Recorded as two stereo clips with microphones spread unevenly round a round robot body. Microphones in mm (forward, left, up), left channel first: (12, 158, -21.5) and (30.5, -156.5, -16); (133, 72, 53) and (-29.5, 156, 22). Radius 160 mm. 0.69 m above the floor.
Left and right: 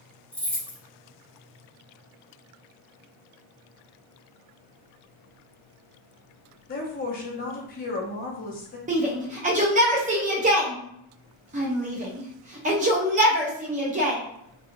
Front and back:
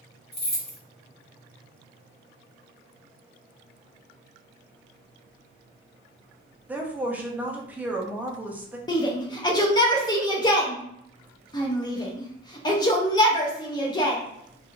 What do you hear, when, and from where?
0.3 s keys jangling: 10° left, 1.2 m
6.7 s a woman speaking: 105° left, 0.7 m
8.9 s a shout: 80° right, 0.5 m